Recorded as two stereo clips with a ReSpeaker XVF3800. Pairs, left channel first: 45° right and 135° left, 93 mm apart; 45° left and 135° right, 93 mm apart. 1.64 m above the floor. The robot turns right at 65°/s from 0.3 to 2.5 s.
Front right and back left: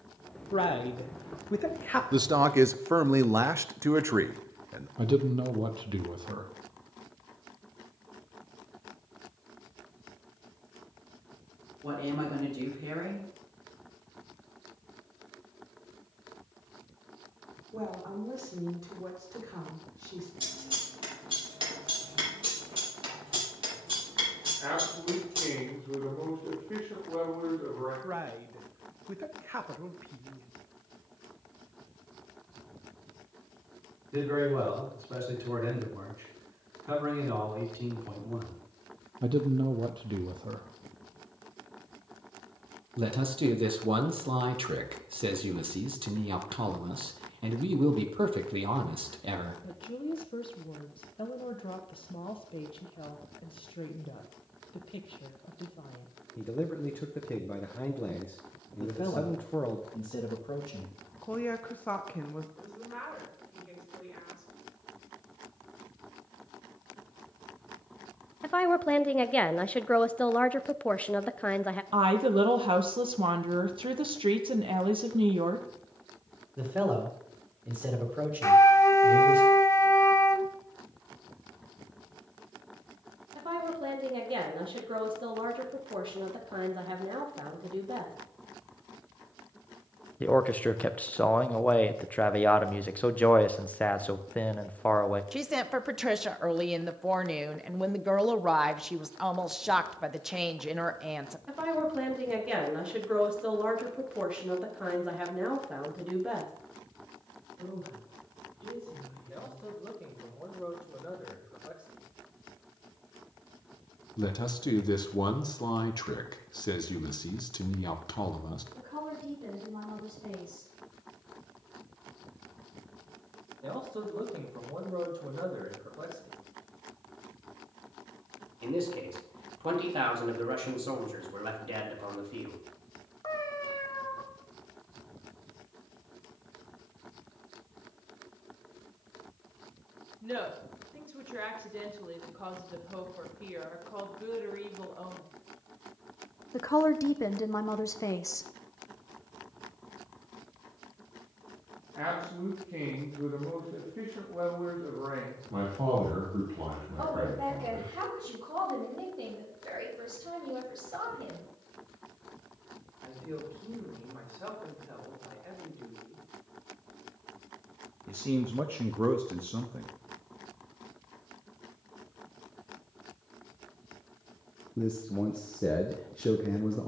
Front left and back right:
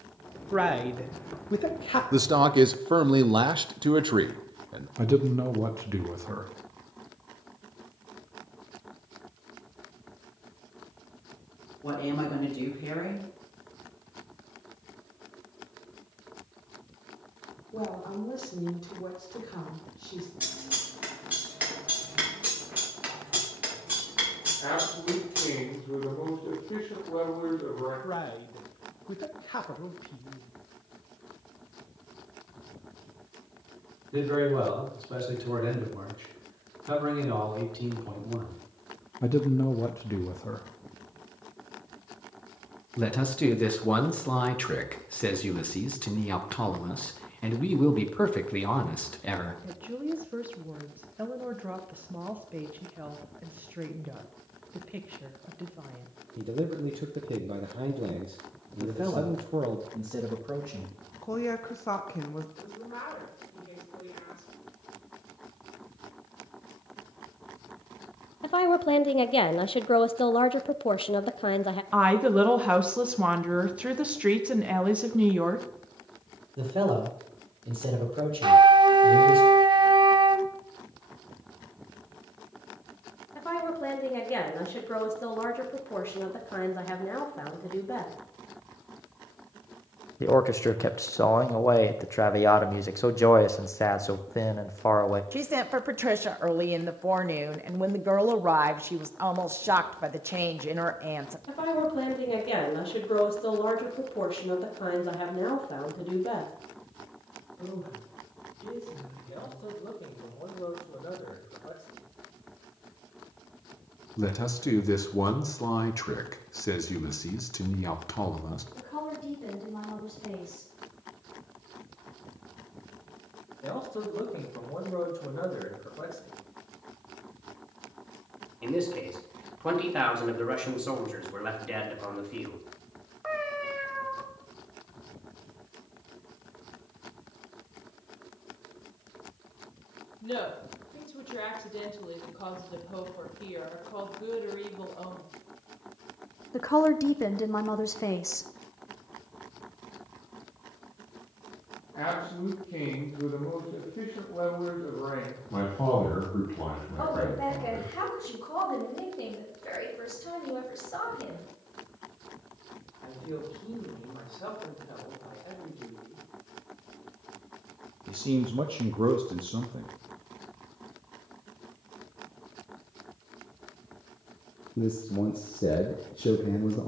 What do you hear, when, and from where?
0.5 s a man speaking: 65° right, 0.7 m; by 2.0 s 35° left, 0.7 m
2.1 s a man speaking: 170° left, 0.5 m; by 4.9 s 165° right, 0.5 m
5.0 s a man speaking: 165° left, 0.8 m
11.8 s a woman speaking: 90° left, 3.5 m
17.7 s a woman speaking: 85° left, 4.5 m
20.4 s scissors: 150° left, 3.5 m
24.6 s a man speaking: 65° left, 5 m
28.0 s a man speaking: 75° left, 0.7 m
34.1 s a man speaking: 175° right, 4 m
39.2 s a man speaking: 100° left, 0.5 m
43.0 s a man speaking: 120° left, 1.3 m
49.6 s a woman speaking: 65° right, 1.2 m
56.4 s a man speaking: 115° right, 0.9 m
58.8 s a man speaking: 70° right, 1.5 m
61.2 s a woman speaking: 15° left, 0.7 m
62.6 s a woman speaking: 55° left, 6 m
68.4 s a woman speaking: 30° left, 0.5 m
71.9 s a woman speaking: 150° left, 1.2 m
76.6 s a man speaking: 155° right, 2 m
78.4 s a flute: 105° right, 0.6 m
83.3 s a woman speaking: 110° left, 1.9 m
90.2 s a man speaking: 20° left, 0.7 m
95.3 s a woman speaking: 145° right, 0.6 m
101.5 s a woman speaking: 55° left, 2.5 m
107.6 s a woman speaking: 105° left, 5.5 m
109.3 s a man speaking: 55° left, 3.5 m
114.2 s a man speaking: 5° right, 1.0 m
118.7 s a woman speaking: 105° left, 7 m
123.6 s a man speaking: 100° left, 2.5 m
128.6 s a man speaking: 145° left, 3 m
133.2 s a cat meowing: 45° right, 1.5 m
140.2 s a woman speaking: 65° left, 1.9 m
146.5 s a woman speaking: straight ahead, 0.7 m
151.9 s a man speaking: 75° left, 2.5 m
155.5 s a man speaking: 105° left, 3 m
157.0 s a woman speaking: 95° left, 7 m
163.0 s a man speaking: 70° left, 5 m
168.1 s a man speaking: 160° right, 0.8 m
174.8 s a man speaking: 30° left, 1.1 m